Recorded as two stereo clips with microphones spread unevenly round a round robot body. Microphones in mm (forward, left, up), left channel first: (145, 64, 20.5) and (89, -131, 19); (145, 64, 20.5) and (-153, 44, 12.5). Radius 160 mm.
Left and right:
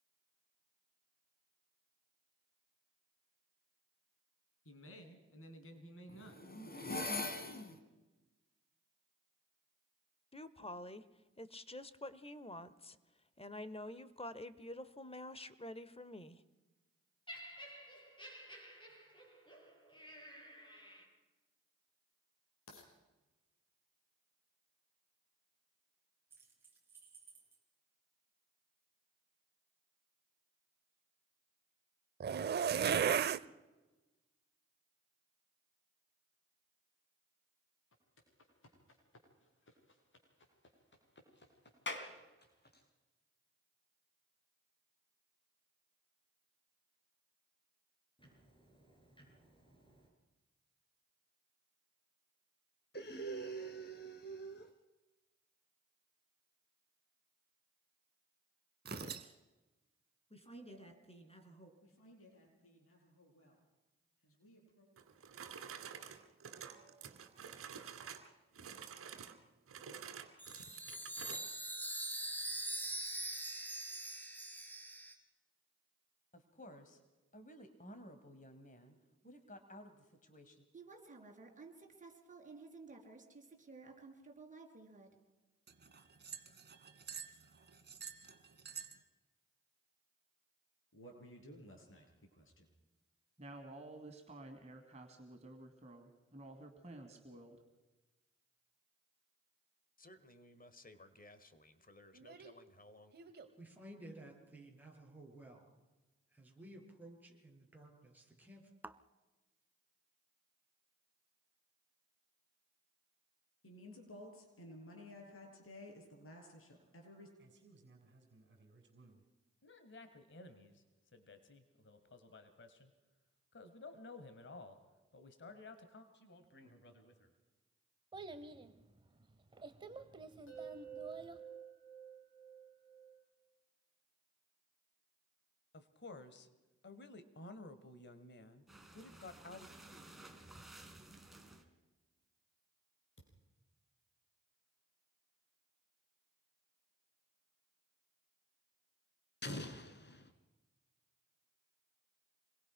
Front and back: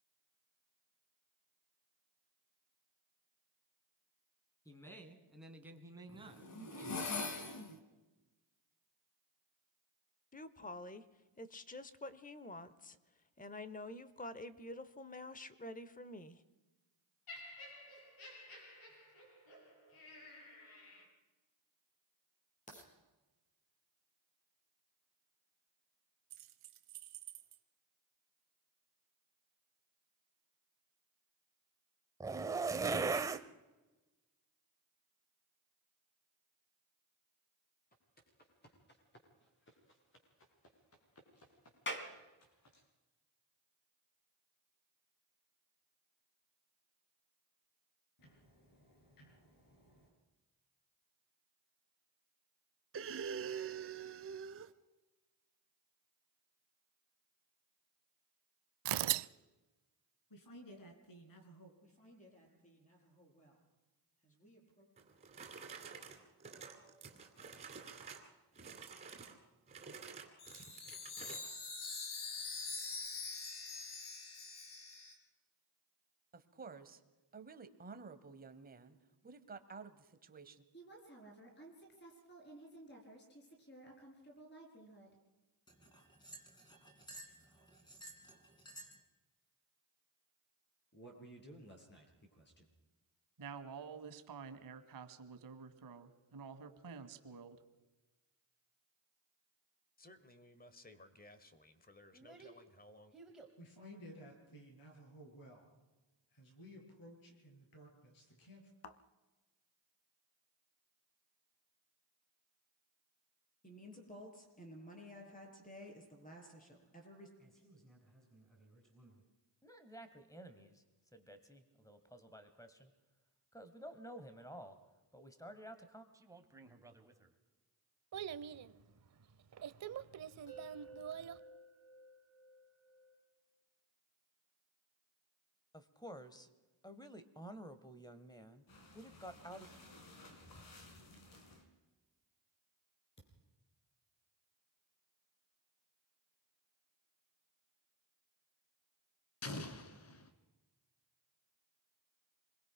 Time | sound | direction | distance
4.7 | a man speaking | 85° left | 3.5 m
6.1 | a zipper | 35° left | 2.5 m
10.3 | a woman speaking | 45° left | 1.0 m
17.3 | laughter | 10° left | 9.5 m
22.7 | writing | 70° left | 5 m
26.3 | keys jangling | 175° left | 1.6 m
32.2 | a zipper | 100° right | 0.6 m
37.9 | footsteps | 65° left | 7.5 m
41.9 | a clap | 55° left | 3 m
48.2 | ticking | 10° left | 6.5 m
52.9 | breathing | 135° left | 1.1 m
58.9 | tearing paper | 170° right | 0.6 m
60.3 | a man speaking | 15° left | 4.5 m
61.8 | a man speaking | 70° left | 8 m
65.0 | a drawer | 105° right | 2.5 m
70.4 | a chime | 5° right | 4 m
76.3 | a woman speaking | 130° left | 1.8 m
80.7 | a woman speaking | 55° right | 5 m
85.7 | cutlery clinking | 75° right | 2.5 m
90.9 | a man speaking | 60° left | 6.5 m
93.4 | a woman speaking | 170° right | 2 m
100.0 | a man speaking | 55° left | 1.8 m
102.1 | a child speaking | 90° right | 1.6 m
103.6 | a man speaking | 25° right | 7.5 m
108.8 | a thud | 25° right | 1.0 m
113.6 | a woman speaking | 70° left | 6.5 m
117.4 | a man speaking | 85° right | 3.5 m
119.6 | a man speaking | 85° left | 1.8 m
126.1 | a man speaking | 105° left | 2.5 m
128.1 | a child speaking | 170° right | 1.0 m
130.5 | a bell | 55° left | 9 m
135.7 | a woman speaking | 80° left | 1.6 m
138.7 | breathing | 15° right | 4 m
143.2 | a thud | 55° left | 5.5 m
149.4 | an explosion | 40° left | 2 m